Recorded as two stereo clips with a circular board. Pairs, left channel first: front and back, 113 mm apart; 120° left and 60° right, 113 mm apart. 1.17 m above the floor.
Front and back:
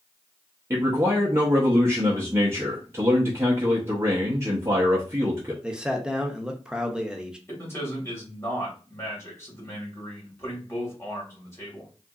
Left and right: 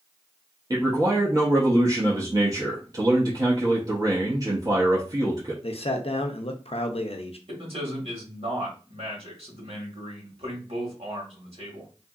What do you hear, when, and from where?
0.7 s a man speaking: 115° right, 0.6 m
5.6 s a man speaking: 95° left, 0.5 m
7.5 s a man speaking: 65° right, 1.5 m